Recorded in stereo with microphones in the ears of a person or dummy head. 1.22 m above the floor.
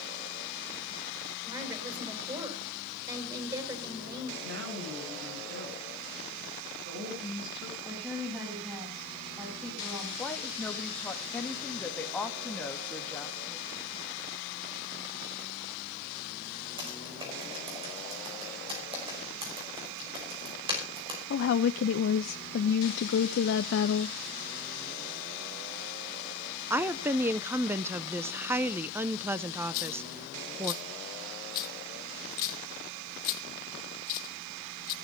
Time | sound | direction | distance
1.4 | a woman speaking | 30° right (ahead or behind) | 4.5 m
4.4 | a woman speaking | 55° right (ahead or behind) | 10 m
7.8 | a woman speaking | 5° right (ahead or behind) | 6 m
10.2 | a woman speaking | 15° left (ahead or behind) | 2 m
16.8 | typing on a keyboard | 20° right (ahead or behind) | 5 m
21.3 | a woman speaking | 60° left (ahead or behind) | 0.8 m
26.7 | a woman speaking | 15° right (ahead or behind) | 0.6 m
29.7 | a dropped coin | 50° left (ahead or behind) | 2 m